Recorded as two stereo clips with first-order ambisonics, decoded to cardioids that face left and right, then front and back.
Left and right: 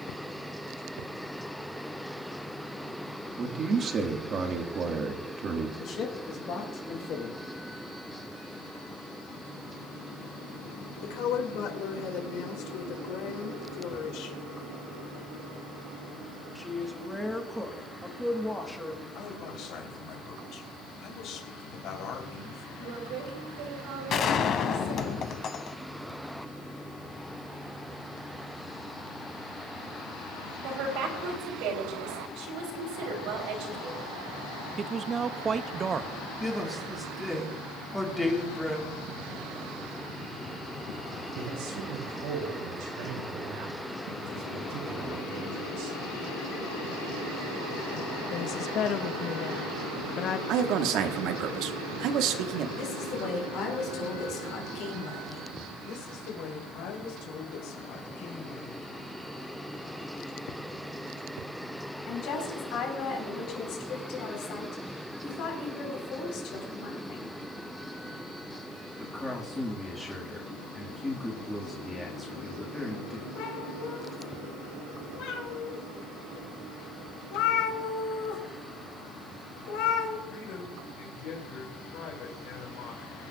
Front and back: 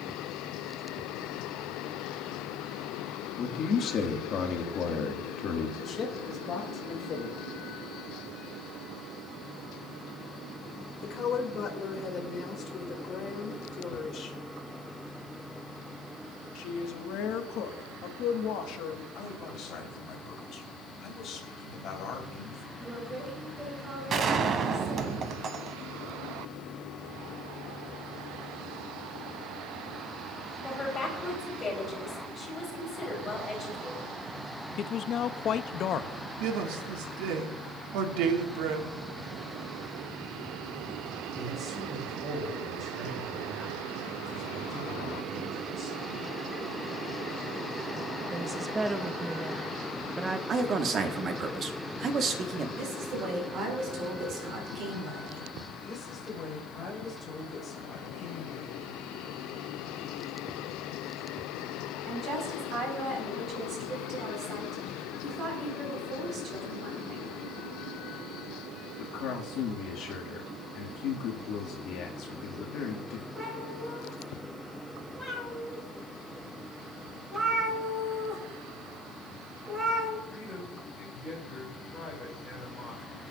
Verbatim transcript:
What do you say, Connie inquired, turning to the ship is locked and fitted. The colored butler had advanced with a grand flourish. She is rare cook, a good washer. I look on the side for my girls. I was speaking about our beef. You're very good, Connie. For her backwoods advantages, she was considered well educated. It was now quite dark. Give us this day our daily bread. This is better with me now, but I... I have gone aside for my purpose. I was speaking of... This is the way I was told that Scott came by me. This is the way I was told that Scott came by me. And just as Ira and the witches drifted out of sight, he thought he heard the forest children laughing. But Carl soon reassured her, and a few good blows of the axe revealed a very different...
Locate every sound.
3.4 s a man speaking: 40° right, 1.5 m
5.8 s a man speaking: 50° left, 1.4 m
11.0 s a woman speaking: 55° left, 2.5 m
16.6 s a woman speaking: 5° left, 1.3 m
19.1 s a man speaking: 50° left, 3.5 m
22.8 s a woman speaking: 100° right, 7.5 m
24.1 s a gunshot: 135° left, 0.8 m
30.6 s a woman speaking: 70° right, 3.5 m
34.8 s a man speaking: 35° right, 0.5 m
36.4 s a man speaking: 175° left, 1.8 m
41.4 s a man speaking: 120° right, 7 m
48.3 s a woman speaking: 110° left, 0.5 m
50.5 s a man speaking: 120° right, 1.3 m
52.8 s a woman speaking: 135° left, 4.5 m
55.9 s a woman speaking: 65° left, 4.5 m
62.1 s a woman speaking: 125° left, 4.5 m
69.0 s a man speaking: 10° left, 1.7 m
73.3 s a cat meowing: 105° left, 7.5 m
80.3 s a man speaking: 75° left, 6 m